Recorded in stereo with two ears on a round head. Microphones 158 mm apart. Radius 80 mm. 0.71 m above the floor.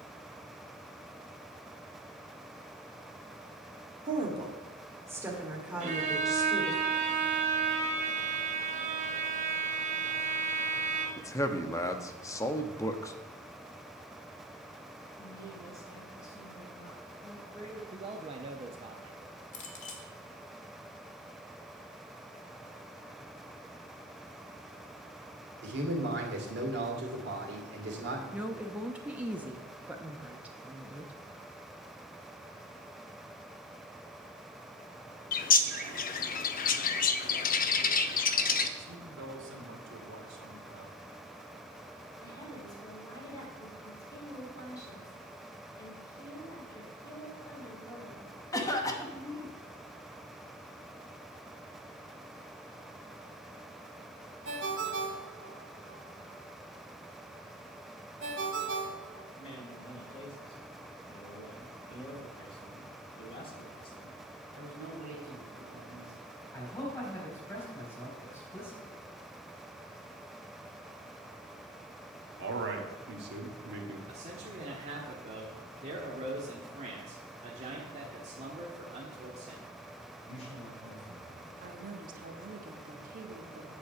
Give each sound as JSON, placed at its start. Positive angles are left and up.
{"t": 4.1, "sound": "a woman speaking", "side_deg": -30, "distance_m": 2.0}
{"t": 5.8, "sound": "a violin", "side_deg": -45, "distance_m": 2.5}
{"t": 11.2, "sound": "a man speaking", "side_deg": 15, "distance_m": 0.8}
{"t": 15.2, "sound": "a woman speaking", "side_deg": 20, "distance_m": 3.0}
{"t": 17.9, "sound": "a man speaking", "side_deg": -30, "distance_m": 0.6}
{"t": 19.5, "sound": "a clink", "side_deg": 45, "distance_m": 1.4}
{"t": 25.6, "sound": "a man speaking", "side_deg": -65, "distance_m": 2.5}
{"t": 28.3, "sound": "a woman speaking", "side_deg": -10, "distance_m": 0.7}
{"t": 35.3, "sound": "a bird", "side_deg": 50, "distance_m": 0.7}
{"t": 38.8, "sound": "a man speaking", "side_deg": -75, "distance_m": 2.0}
{"t": 42.2, "sound": "a woman speaking", "side_deg": 20, "distance_m": 3.5}
{"t": 48.5, "sound": "a cough", "side_deg": 20, "distance_m": 1.1}
{"t": 54.5, "sound": "a ringtone", "side_deg": -75, "distance_m": 1.6}
{"t": 59.3, "sound": "a man speaking", "side_deg": 30, "distance_m": 3.0}
{"t": 64.5, "sound": "a man speaking", "side_deg": -45, "distance_m": 3.0}
{"t": 66.5, "sound": "a man speaking", "side_deg": 15, "distance_m": 4.0}
{"t": 72.4, "sound": "a man speaking", "side_deg": -65, "distance_m": 1.5}
{"t": 74.1, "sound": "a man speaking", "side_deg": -35, "distance_m": 1.4}
{"t": 80.2, "sound": "a man speaking", "side_deg": 35, "distance_m": 3.5}
{"t": 81.6, "sound": "a woman speaking", "side_deg": -45, "distance_m": 1.3}